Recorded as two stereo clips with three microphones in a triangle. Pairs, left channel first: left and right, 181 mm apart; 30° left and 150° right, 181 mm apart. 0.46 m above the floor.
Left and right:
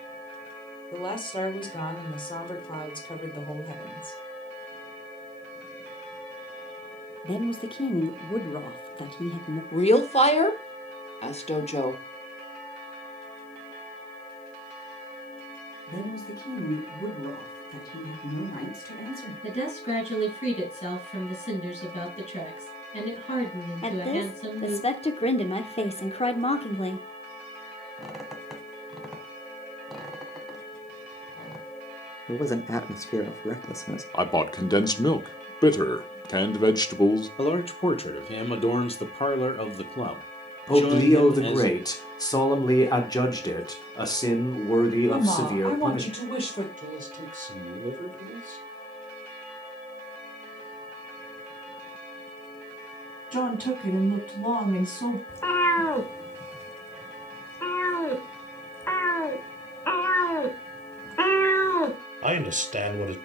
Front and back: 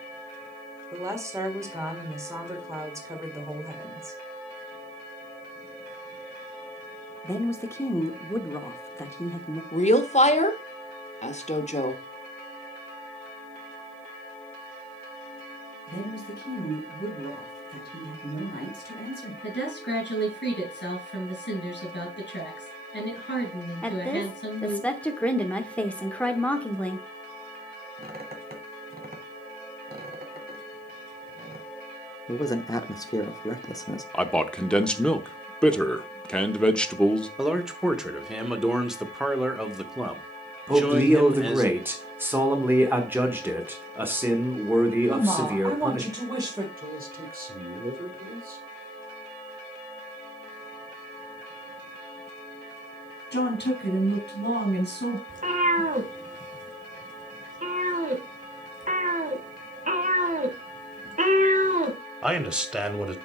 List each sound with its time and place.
0.9 s a woman speaking: 145° left, 1.6 m
7.2 s a woman speaking: 90° left, 1.0 m
9.7 s a woman speaking: 55° left, 1.0 m
15.9 s a woman speaking: 60° left, 4 m
19.4 s a woman speaking: 40° left, 3.5 m
23.8 s a woman speaking: 110° left, 0.8 m
28.0 s a squeak: straight behind, 1.5 m
32.3 s a man speaking: 55° left, 0.7 m
34.1 s a man speaking: 105° left, 0.7 m
37.4 s a man speaking: 125° left, 1.0 m
40.7 s a man speaking: 140° left, 1.2 m
45.1 s a woman speaking: 145° left, 1.9 m
46.8 s a man speaking: 125° right, 1.9 m
53.3 s a woman speaking: 50° left, 4 m
55.3 s a cat meowing: 165° left, 1.0 m
62.2 s a man speaking: 65° right, 1.1 m